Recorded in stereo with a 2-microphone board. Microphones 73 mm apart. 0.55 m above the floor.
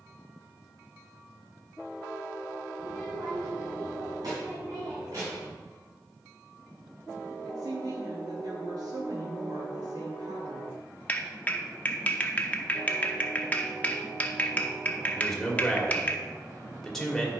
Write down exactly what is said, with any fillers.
Seeming and that there were so many more of the same color. There's no gravity. The two men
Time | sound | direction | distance
2.8 | a child speaking | 70° right (ahead or behind) | 4 m
7.4 | a woman speaking | 65° right (ahead or behind) | 1.7 m
11.1 | a clap | 20° left (ahead or behind) | 0.7 m
15.2 | a man speaking | 5° left (ahead or behind) | 1.7 m